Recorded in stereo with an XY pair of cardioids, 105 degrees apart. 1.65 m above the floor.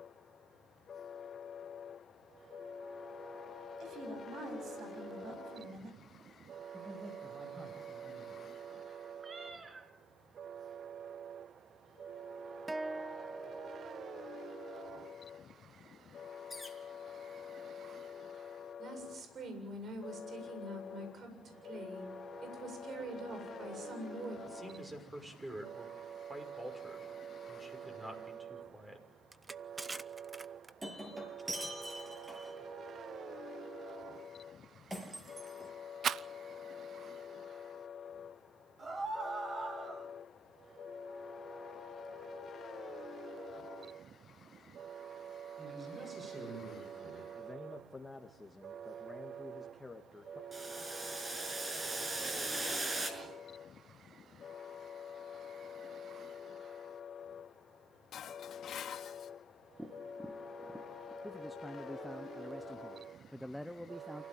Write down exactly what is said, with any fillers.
If you don't mind stopping the boat for a minute. Last spring, when I was taking out my cup to play, it was carried off by some boy. It seemed as if her spirit were quite altered, and she could not be too quiet. It is necessary to the vein of fanaticism that ran through his character. Proof of this crime will be found and arresting him, where the letter will be found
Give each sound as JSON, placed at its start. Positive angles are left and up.
{"t": 3.8, "sound": "a woman speaking", "azimuth_deg": -60, "distance_m": 10.0}
{"t": 6.7, "sound": "a man speaking", "azimuth_deg": -20, "distance_m": 7.0}
{"t": 9.2, "sound": "a cat meowing", "azimuth_deg": -30, "distance_m": 5.0}
{"t": 12.7, "sound": "a guitar", "azimuth_deg": -10, "distance_m": 0.5}
{"t": 16.5, "sound": "a bird", "azimuth_deg": 10, "distance_m": 5.5}
{"t": 18.8, "sound": "a woman speaking", "azimuth_deg": -50, "distance_m": 7.5}
{"t": 24.5, "sound": "a man speaking", "azimuth_deg": -15, "distance_m": 6.5}
{"t": 29.3, "sound": "crushing", "azimuth_deg": -15, "distance_m": 0.8}
{"t": 30.8, "sound": "breaking glass", "azimuth_deg": -15, "distance_m": 6.0}
{"t": 36.0, "sound": "a rattle", "azimuth_deg": -50, "distance_m": 0.5}
{"t": 38.8, "sound": "a scream", "azimuth_deg": -30, "distance_m": 8.5}
{"t": 45.6, "sound": "a man speaking", "azimuth_deg": -30, "distance_m": 8.0}
{"t": 47.4, "sound": "a man speaking", "azimuth_deg": 15, "distance_m": 2.5}
{"t": 50.5, "sound": "boiling", "azimuth_deg": -25, "distance_m": 6.0}
{"t": 58.1, "sound": "dishes clattering", "azimuth_deg": 60, "distance_m": 2.0}
{"t": 59.8, "sound": "tapping", "azimuth_deg": -5, "distance_m": 2.0}
{"t": 61.2, "sound": "a man speaking", "azimuth_deg": 5, "distance_m": 0.8}